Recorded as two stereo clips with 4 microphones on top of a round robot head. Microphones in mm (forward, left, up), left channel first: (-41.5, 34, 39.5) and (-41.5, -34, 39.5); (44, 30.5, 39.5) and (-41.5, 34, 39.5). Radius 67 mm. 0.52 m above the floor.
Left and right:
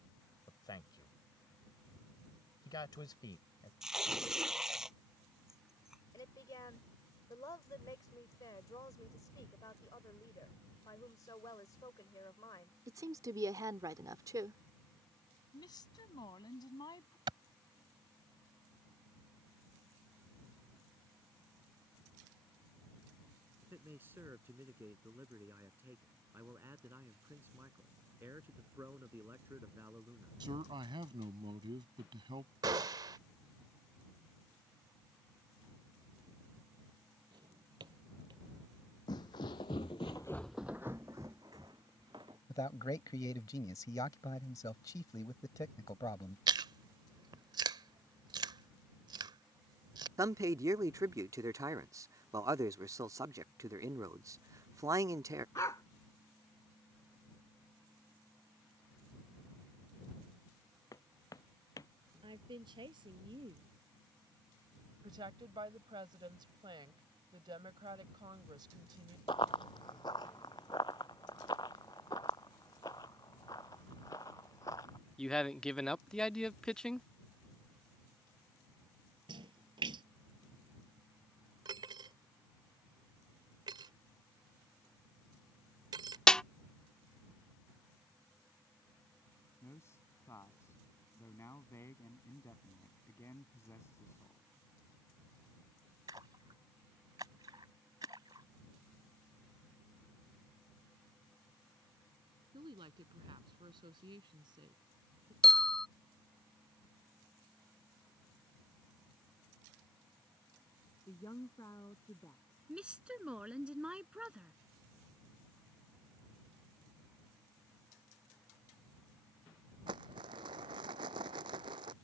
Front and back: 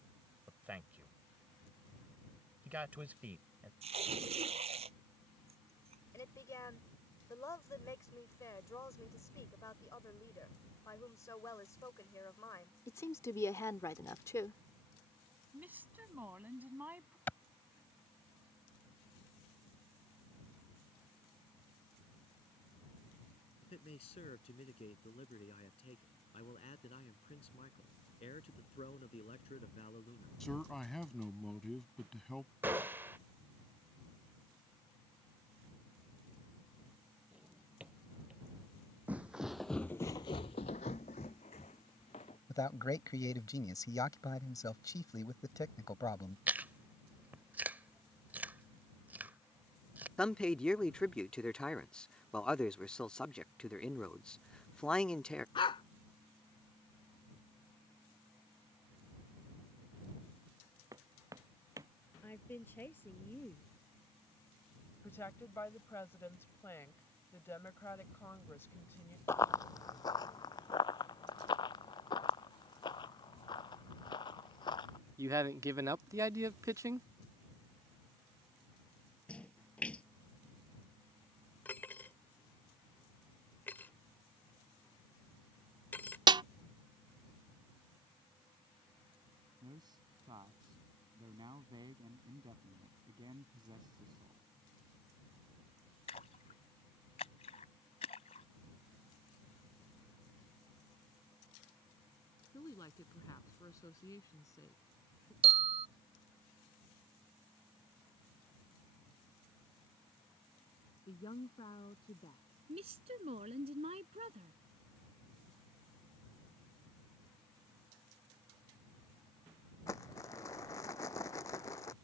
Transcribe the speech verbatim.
Thank you. He got to his feet. And, and it began, "The love that makes me fair draws me to speak about the other leader, by whom so well is spoken here of mine." It seems to be a handwrite enough, too. Mister Morland and my... It may serve to mitigate the liberty I have taken. I will add that I am Prince Michael, heir to the throne of the Electorate of Valleluna. Sir, I have no motive but to help... Without great creative genius, he occupied himself chiefly with the technical problem. Some paid yearly tribute to their tyrants, while others were still subject to their inroads, flying in terror. I've been chasing you. Protected by the President's plank, the Democratic Congress continued... You haven't given up the idea of pitching? Most thoughts, though now vague and indefinite, again possess the soul. Billy liked it perhaps for association's sake. The young Frau to Bex. Mister Morland and my brother.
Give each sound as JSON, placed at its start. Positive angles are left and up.
{"t": 0.5, "sound": "a man speaking", "azimuth_deg": 105}
{"t": 3.8, "sound": "tearing paper", "azimuth_deg": -170}
{"t": 6.1, "sound": "a woman speaking", "azimuth_deg": 50}
{"t": 12.9, "sound": "a woman speaking", "azimuth_deg": -60}
{"t": 15.5, "sound": "a woman speaking", "azimuth_deg": 110}
{"t": 17.3, "sound": "a clap", "azimuth_deg": -75}
{"t": 23.6, "sound": "a man speaking", "azimuth_deg": -20}
{"t": 30.4, "sound": "a man speaking", "azimuth_deg": -90}
{"t": 32.6, "sound": "a gunshot", "azimuth_deg": -110}
{"t": 37.3, "sound": "a drawer", "azimuth_deg": -100}
{"t": 39.1, "sound": "footsteps", "azimuth_deg": 105}
{"t": 42.5, "sound": "a man speaking", "azimuth_deg": 45}
{"t": 46.5, "sound": "chewing", "azimuth_deg": -105}
{"t": 50.2, "sound": "a man speaking", "azimuth_deg": -80}
{"t": 55.5, "sound": "a dog barking", "azimuth_deg": 30}
{"t": 60.9, "sound": "footsteps", "azimuth_deg": 125}
{"t": 62.2, "sound": "a woman speaking", "azimuth_deg": -75}
{"t": 65.0, "sound": "a woman speaking", "azimuth_deg": -70}
{"t": 69.3, "sound": "running footsteps", "azimuth_deg": 55}
{"t": 75.2, "sound": "a man speaking", "azimuth_deg": 165}
{"t": 79.3, "sound": "a splash", "azimuth_deg": -80}
{"t": 81.7, "sound": "cutlery clinking", "azimuth_deg": -75}
{"t": 86.3, "sound": "a snare drum", "azimuth_deg": 170}
{"t": 89.6, "sound": "a man speaking", "azimuth_deg": 140}
{"t": 96.1, "sound": "a splash", "azimuth_deg": -35}
{"t": 102.5, "sound": "a woman speaking", "azimuth_deg": -65}
{"t": 105.4, "sound": "a bell", "azimuth_deg": 175}
{"t": 111.1, "sound": "a woman speaking", "azimuth_deg": 25}
{"t": 112.7, "sound": "a woman speaking", "azimuth_deg": -165}
{"t": 119.9, "sound": "crumpling", "azimuth_deg": -65}